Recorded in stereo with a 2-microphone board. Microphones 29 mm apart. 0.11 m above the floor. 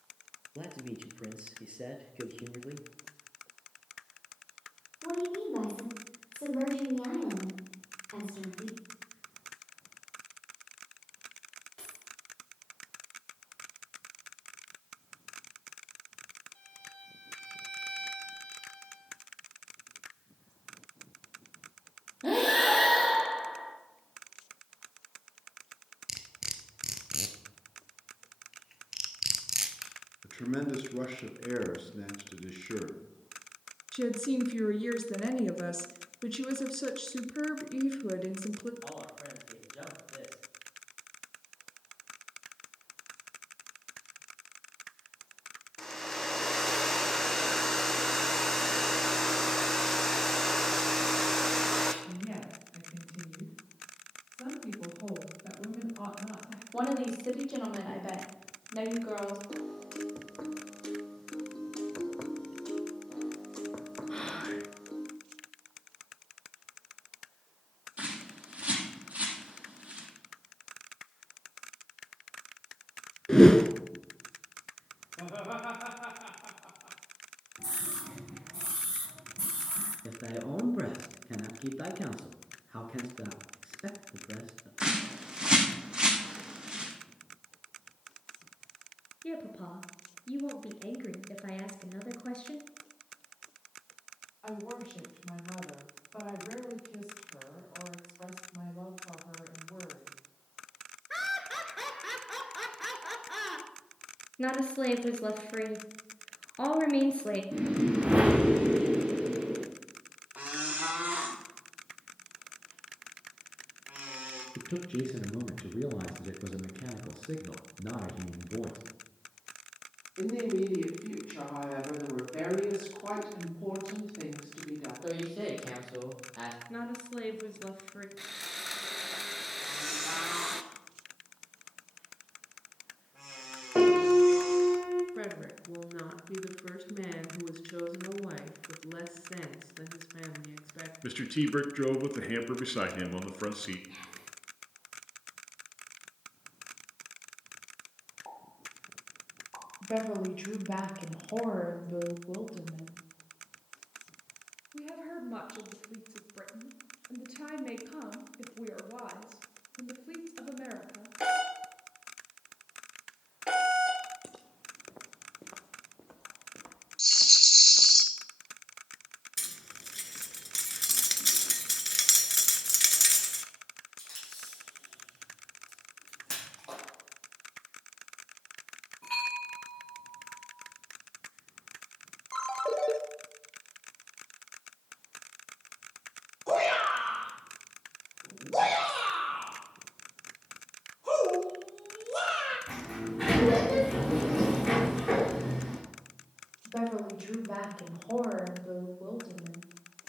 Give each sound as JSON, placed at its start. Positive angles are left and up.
{"t": 0.6, "sound": "a man speaking", "side_deg": -50, "distance_m": 1.8}
{"t": 5.0, "sound": "a woman speaking", "side_deg": 65, "distance_m": 5.0}
{"t": 11.8, "sound": "a dropped coin", "side_deg": 30, "distance_m": 6.5}
{"t": 16.6, "sound": "a violin", "side_deg": 65, "distance_m": 3.5}
{"t": 22.2, "sound": "breathing", "side_deg": 10, "distance_m": 3.5}
{"t": 26.1, "sound": "cutlery clinking", "side_deg": -15, "distance_m": 1.0}
{"t": 30.2, "sound": "a man speaking", "side_deg": 10, "distance_m": 1.5}
{"t": 33.9, "sound": "a woman speaking", "side_deg": 20, "distance_m": 1.1}
{"t": 38.8, "sound": "a man speaking", "side_deg": 20, "distance_m": 5.0}
{"t": 45.8, "sound": "a hair dryer", "side_deg": 15, "distance_m": 1.1}
{"t": 52.0, "sound": "a woman speaking", "side_deg": 30, "distance_m": 7.0}
{"t": 56.7, "sound": "a woman speaking", "side_deg": 20, "distance_m": 4.0}
{"t": 59.5, "sound": "a piano", "side_deg": 20, "distance_m": 1.8}
{"t": 64.1, "sound": "whispering", "side_deg": 30, "distance_m": 1.3}
{"t": 68.0, "sound": "a bird", "side_deg": -65, "distance_m": 4.0}
{"t": 73.3, "sound": "a whoosh", "side_deg": 25, "distance_m": 0.5}
{"t": 75.2, "sound": "laughter", "side_deg": 40, "distance_m": 5.5}
{"t": 77.6, "sound": "a scream", "side_deg": 30, "distance_m": 7.5}
{"t": 80.0, "sound": "a man speaking", "side_deg": -30, "distance_m": 1.4}
{"t": 84.8, "sound": "a bird", "side_deg": -35, "distance_m": 3.0}
{"t": 89.2, "sound": "a woman speaking", "side_deg": 40, "distance_m": 1.5}
{"t": 94.4, "sound": "a woman speaking", "side_deg": 35, "distance_m": 8.0}
{"t": 101.1, "sound": "laughter", "side_deg": 0, "distance_m": 1.5}
{"t": 104.4, "sound": "a woman speaking", "side_deg": 45, "distance_m": 1.6}
{"t": 107.5, "sound": "a whoosh", "side_deg": -60, "distance_m": 2.5}
{"t": 110.3, "sound": "a squeak", "side_deg": -80, "distance_m": 4.5}
{"t": 114.5, "sound": "a man speaking", "side_deg": 30, "distance_m": 1.5}
{"t": 120.2, "sound": "a woman speaking", "side_deg": 65, "distance_m": 5.5}
{"t": 125.0, "sound": "a man speaking", "side_deg": 10, "distance_m": 4.5}
{"t": 126.7, "sound": "a woman speaking", "side_deg": 35, "distance_m": 1.4}
{"t": 128.2, "sound": "sawing", "side_deg": -10, "distance_m": 0.8}
{"t": 129.6, "sound": "a squeak", "side_deg": 0, "distance_m": 4.5}
{"t": 133.8, "sound": "a piano", "side_deg": -40, "distance_m": 3.0}
{"t": 135.1, "sound": "a woman speaking", "side_deg": 25, "distance_m": 1.4}
{"t": 141.0, "sound": "a man speaking", "side_deg": 20, "distance_m": 1.1}
{"t": 143.9, "sound": "whispering", "side_deg": -20, "distance_m": 1.4}
{"t": 148.2, "sound": "a pop", "side_deg": 55, "distance_m": 5.5}
{"t": 149.8, "sound": "a woman speaking", "side_deg": 45, "distance_m": 2.0}
{"t": 154.7, "sound": "a woman speaking", "side_deg": -35, "distance_m": 2.0}
{"t": 161.2, "sound": "a doorbell", "side_deg": -35, "distance_m": 3.5}
{"t": 164.2, "sound": "footsteps", "side_deg": 20, "distance_m": 0.6}
{"t": 167.0, "sound": "a rattle", "side_deg": 15, "distance_m": 1.4}
{"t": 169.4, "sound": "cutlery clinking", "side_deg": -5, "distance_m": 0.8}
{"t": 174.0, "sound": "tape being pulled", "side_deg": 25, "distance_m": 8.0}
{"t": 176.6, "sound": "a splash", "side_deg": 5, "distance_m": 5.0}
{"t": 179.0, "sound": "a bell", "side_deg": 40, "distance_m": 8.0}
{"t": 182.3, "sound": "a ringtone", "side_deg": 30, "distance_m": 0.8}
{"t": 186.5, "sound": "a shout", "side_deg": 15, "distance_m": 6.0}
{"t": 192.7, "sound": "a sliding door", "side_deg": 10, "distance_m": 6.5}
{"t": 196.7, "sound": "a woman speaking", "side_deg": -20, "distance_m": 4.5}